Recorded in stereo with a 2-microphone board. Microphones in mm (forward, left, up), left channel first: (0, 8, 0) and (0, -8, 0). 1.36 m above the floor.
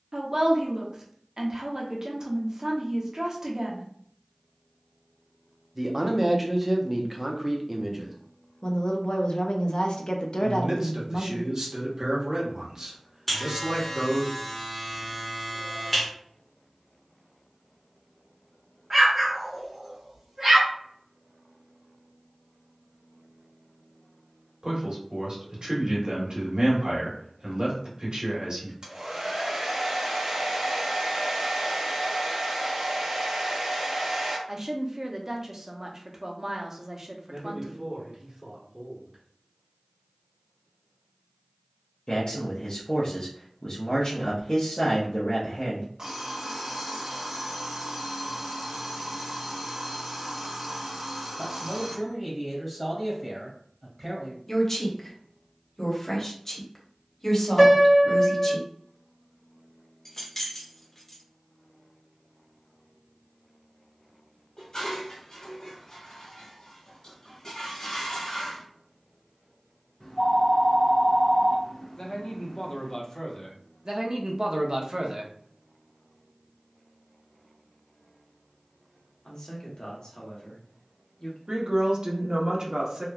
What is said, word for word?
How well he looks, and how like a gentleman's son he is dressed again!" The unimaginative need concrete images. When the little boy was rubbing his eyes to get the dirt out of them. In the midst of the shoes stood a pair of red ones, just like those. Teufelsborst attributed them to the vampire and left the picture as he I shouldn't fear the Duchess so much for twelve miles as I should for Never twenty. Never before had he thought bold. Jackson, with his forces, was marching up his side of the Rappahannock. But some old German aviators saw the affair, apparently. Your cheek, your fresh cheek, your soft, rosy cheek. That I needn't bother about further. That I needn't bother about further. On second thoughts, however, you... We girls didn't know much about sex.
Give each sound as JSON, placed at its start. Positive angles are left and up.
{"t": 0.1, "sound": "a woman speaking", "side_deg": -35, "distance_m": 0.8}
{"t": 5.8, "sound": "a man speaking", "side_deg": -5, "distance_m": 0.6}
{"t": 8.6, "sound": "a woman speaking", "side_deg": 70, "distance_m": 0.6}
{"t": 10.4, "sound": "a man speaking", "side_deg": -35, "distance_m": 0.9}
{"t": 13.3, "sound": "a buzzer", "side_deg": 10, "distance_m": 1.1}
{"t": 18.9, "sound": "an explosion", "side_deg": -25, "distance_m": 1.1}
{"t": 24.6, "sound": "a man speaking", "side_deg": -55, "distance_m": 1.2}
{"t": 28.8, "sound": "a hair dryer", "side_deg": -55, "distance_m": 1.0}
{"t": 34.5, "sound": "a woman speaking", "side_deg": -35, "distance_m": 0.6}
{"t": 37.3, "sound": "a man speaking", "side_deg": -55, "distance_m": 1.2}
{"t": 42.1, "sound": "a man speaking", "side_deg": 80, "distance_m": 0.7}
{"t": 46.0, "sound": "an alarm clock", "side_deg": -50, "distance_m": 1.0}
{"t": 51.4, "sound": "a man speaking", "side_deg": 0, "distance_m": 0.8}
{"t": 54.5, "sound": "a woman speaking", "side_deg": 30, "distance_m": 0.9}
{"t": 57.6, "sound": "a piano", "side_deg": 25, "distance_m": 0.9}
{"t": 60.0, "sound": "keys jangling", "side_deg": 20, "distance_m": 0.7}
{"t": 64.6, "sound": "dishes clattering", "side_deg": 45, "distance_m": 1.4}
{"t": 70.0, "sound": "a phone ringing", "side_deg": 50, "distance_m": 0.8}
{"t": 72.0, "sound": "a man speaking", "side_deg": 50, "distance_m": 0.8}
{"t": 73.8, "sound": "a man speaking", "side_deg": -50, "distance_m": 0.6}
{"t": 79.2, "sound": "a man speaking", "side_deg": 70, "distance_m": 1.1}
{"t": 81.5, "sound": "a woman speaking", "side_deg": -55, "distance_m": 0.8}